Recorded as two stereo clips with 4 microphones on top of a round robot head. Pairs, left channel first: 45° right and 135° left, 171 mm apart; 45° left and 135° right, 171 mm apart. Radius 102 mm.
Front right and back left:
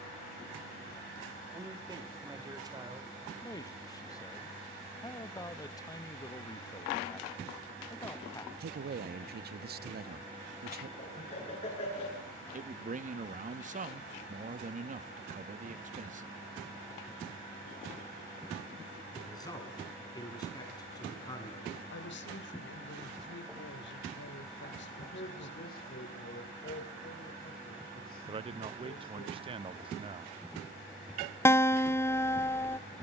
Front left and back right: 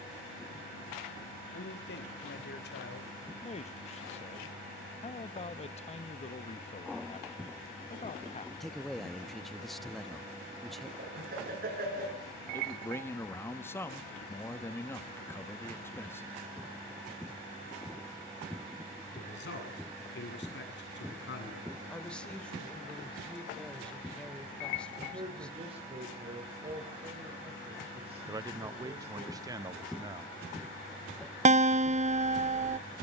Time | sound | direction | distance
1.5 | a man speaking | 70° left | 2.5 m
3.4 | a man speaking | 15° left | 1.3 m
8.6 | a man speaking | 135° left | 0.8 m
11.0 | laughter | 100° right | 9 m
12.5 | a man speaking | 115° left | 1.6 m
19.1 | a man speaking | 25° left | 7.5 m
21.9 | a woman speaking | 40° right | 3 m
24.9 | a man speaking | 80° right | 3.5 m
28.3 | a man speaking | 170° left | 0.6 m
31.4 | a guitar | 115° right | 0.5 m